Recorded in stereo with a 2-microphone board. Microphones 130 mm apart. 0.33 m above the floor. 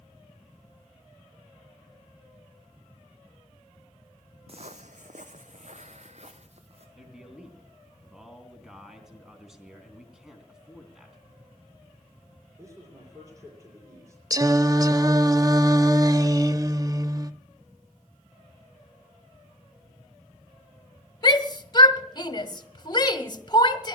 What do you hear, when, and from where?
4.5 s footsteps: 50° right (ahead or behind), 0.7 m; by 6.9 s 55° right (ahead or behind), 2 m
7.0 s a man speaking: 5° right (ahead or behind), 3.5 m
12.6 s a man speaking: 30° right (ahead or behind), 6 m
14.3 s singing: 30° right (ahead or behind), 0.6 m
21.2 s a shout: 35° left (ahead or behind), 1.6 m